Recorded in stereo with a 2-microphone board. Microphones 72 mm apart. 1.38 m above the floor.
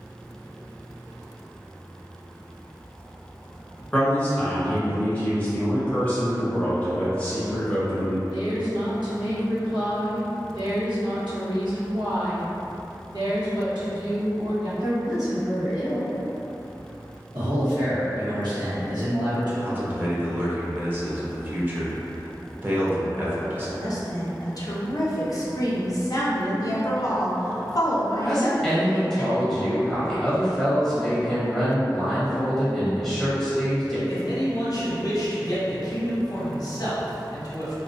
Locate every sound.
3.9 s a man speaking: 20° left (ahead or behind), 1.2 m
8.3 s a woman speaking: 75° right (ahead or behind), 1.1 m
14.8 s a woman speaking: 50° right (ahead or behind), 1.5 m
17.3 s a man speaking: 70° right (ahead or behind), 1.4 m
19.6 s a man speaking: 25° right (ahead or behind), 0.5 m
23.8 s a woman speaking: 50° left (ahead or behind), 0.5 m
28.2 s a woman speaking: centre (ahead or behind), 0.6 m
34.1 s a man speaking: 55° left (ahead or behind), 0.8 m